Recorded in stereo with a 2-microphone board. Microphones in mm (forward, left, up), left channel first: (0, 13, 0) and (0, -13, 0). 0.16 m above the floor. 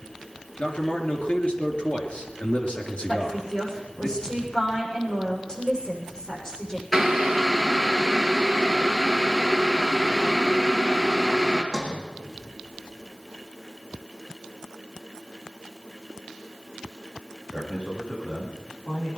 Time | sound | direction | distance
0.6 | a man speaking | 60° left (ahead or behind) | 3 m
3.1 | a woman speaking | 25° left (ahead or behind) | 7.5 m
6.9 | boiling | 5° left (ahead or behind) | 2.5 m
11.7 | a sliding door | 25° left (ahead or behind) | 4.5 m
17.5 | a man speaking | 80° left | 9.5 m